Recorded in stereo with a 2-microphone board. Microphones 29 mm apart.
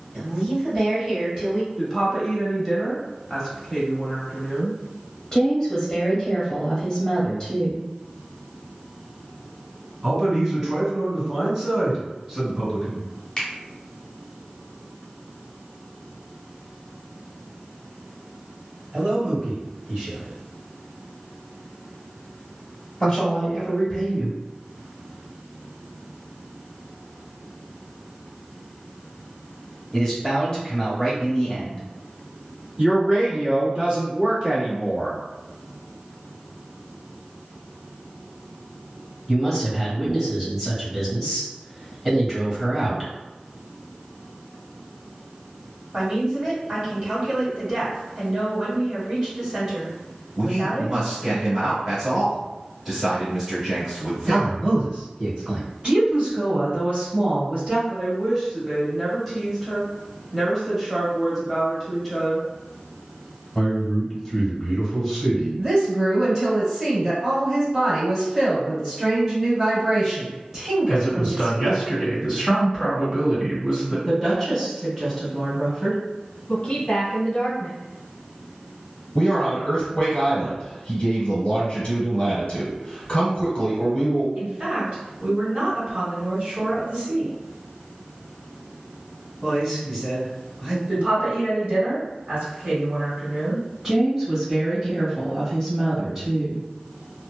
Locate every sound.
0.1 s a woman speaking: 25° right (ahead or behind), 1.7 m
1.8 s a woman speaking: centre (ahead or behind), 0.9 m
5.3 s a woman speaking: 20° left (ahead or behind), 1.2 m
10.0 s a man speaking: 15° right (ahead or behind), 1.9 m
13.4 s a finger snap: 30° left (ahead or behind), 1.1 m
18.9 s a man speaking: 40° right (ahead or behind), 1.9 m
23.0 s a man speaking: 10° left (ahead or behind), 1.0 m
29.9 s a man speaking: 20° left (ahead or behind), 1.0 m
32.8 s a man speaking: 35° right (ahead or behind), 1.3 m
39.3 s a man speaking: centre (ahead or behind), 1.4 m
45.9 s a woman speaking: 35° right (ahead or behind), 1.8 m
50.4 s a man speaking: 10° right (ahead or behind), 1.3 m
54.3 s a man speaking: 25° right (ahead or behind), 1.6 m
55.8 s a woman speaking: 30° right (ahead or behind), 1.7 m
57.9 s a woman speaking: 5° left (ahead or behind), 1.0 m
63.5 s a man speaking: centre (ahead or behind), 1.3 m
65.6 s a woman speaking: 20° right (ahead or behind), 1.0 m
70.9 s a man speaking: 25° right (ahead or behind), 1.6 m
74.0 s a woman speaking: 10° right (ahead or behind), 1.6 m
76.5 s a woman speaking: 30° left (ahead or behind), 1.3 m
79.2 s a man speaking: 35° left (ahead or behind), 1.3 m
84.3 s a woman speaking: 45° right (ahead or behind), 1.8 m
89.4 s a man speaking: 10° right (ahead or behind), 1.7 m
90.9 s a woman speaking: 50° right (ahead or behind), 1.7 m
93.8 s a woman speaking: 20° right (ahead or behind), 1.8 m